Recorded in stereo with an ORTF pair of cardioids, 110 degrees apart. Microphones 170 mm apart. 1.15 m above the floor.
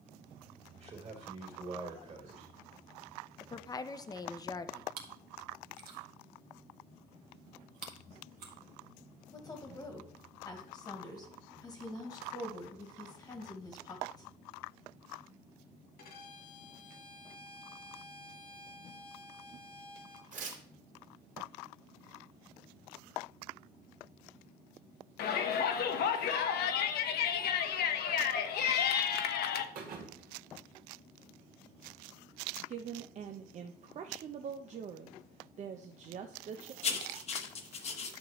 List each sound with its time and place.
0.7 s a man speaking: 40° right, 2.5 m
3.4 s a woman speaking: 25° left, 0.7 m
5.0 s chewing: 65° right, 1.8 m
9.3 s a woman speaking: 25° left, 1.6 m
16.0 s a violin: 65° left, 2 m
20.3 s tearing paper: 50° right, 2.5 m
25.2 s a shout: 70° left, 1.2 m
29.8 s a thud: 60° right, 2 m
32.6 s a woman speaking: 45° right, 0.7 m
36.8 s writing: 40° left, 1.1 m